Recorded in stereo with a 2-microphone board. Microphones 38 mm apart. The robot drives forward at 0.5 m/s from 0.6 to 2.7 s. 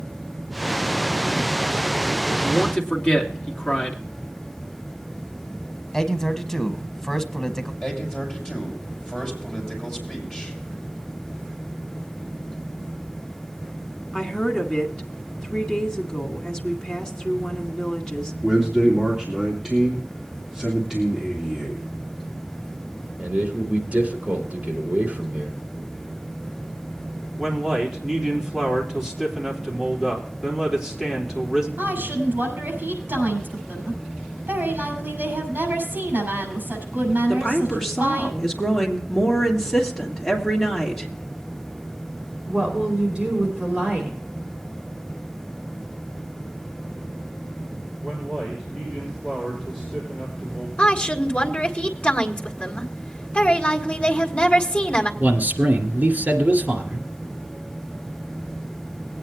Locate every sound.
2.4 s a man speaking: 25° left (ahead or behind), 2.5 m
5.9 s a man speaking: 15° left (ahead or behind), 1.0 m
7.8 s a man speaking: 20° left (ahead or behind), 6 m
14.1 s a woman speaking: 20° left (ahead or behind), 2 m
18.4 s a man speaking: 10° right (ahead or behind), 2.5 m
23.2 s a man speaking: 35° right (ahead or behind), 3.5 m
27.4 s a man speaking: 5° right (ahead or behind), 4 m
31.8 s a woman speaking: 55° right (ahead or behind), 6.5 m
37.3 s a woman speaking: 10° left (ahead or behind), 3 m
42.5 s a woman speaking: 20° right (ahead or behind), 5 m
48.0 s a man speaking: 5° right (ahead or behind), 5 m
50.8 s a woman speaking: 40° left (ahead or behind), 1.8 m
55.2 s a man speaking: 50° right (ahead or behind), 2.5 m